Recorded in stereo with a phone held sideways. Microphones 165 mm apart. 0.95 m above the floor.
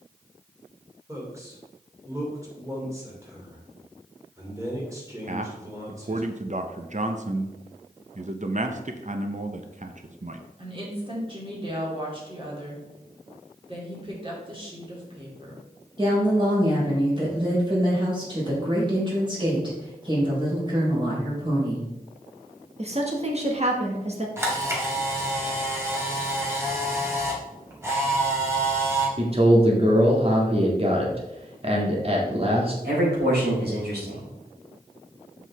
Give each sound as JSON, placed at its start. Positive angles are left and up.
{"t": 1.1, "sound": "a man speaking", "side_deg": -20, "distance_m": 2.5}
{"t": 5.3, "sound": "a man speaking", "side_deg": -50, "distance_m": 0.6}
{"t": 10.6, "sound": "a woman speaking", "side_deg": -30, "distance_m": 2.5}
{"t": 16.0, "sound": "a woman speaking", "side_deg": -30, "distance_m": 4.0}
{"t": 22.8, "sound": "a woman speaking", "side_deg": -40, "distance_m": 1.4}
{"t": 24.4, "sound": "a camera shutter", "side_deg": -15, "distance_m": 1.9}
{"t": 29.2, "sound": "a man speaking", "side_deg": -35, "distance_m": 1.9}
{"t": 32.8, "sound": "a man speaking", "side_deg": -85, "distance_m": 4.0}